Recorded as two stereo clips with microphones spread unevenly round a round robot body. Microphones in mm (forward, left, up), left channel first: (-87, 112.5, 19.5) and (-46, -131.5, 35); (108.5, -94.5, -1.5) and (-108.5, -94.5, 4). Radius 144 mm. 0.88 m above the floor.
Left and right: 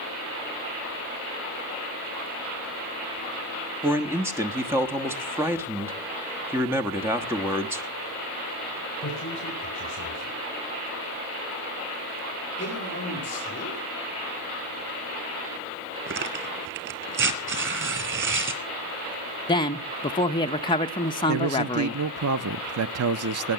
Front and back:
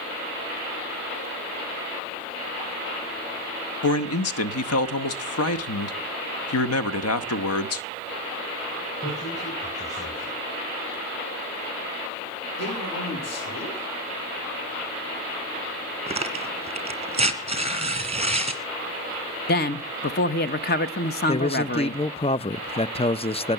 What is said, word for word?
For an instant he felt almost frightened. He remembered it afterwards. But you should touch yourself. In your own sleep? Then, before he had recovered from his somber reverie... There is indeed no proverb that tells us that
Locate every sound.
3.8 s a man speaking: straight ahead, 1.1 m
9.0 s a man speaking: 65° left, 4.5 m
12.6 s a man speaking: 35° left, 8.5 m
16.1 s tearing paper: 120° right, 2 m
19.5 s a woman speaking: 35° left, 0.7 m
21.3 s a man speaking: 60° right, 0.5 m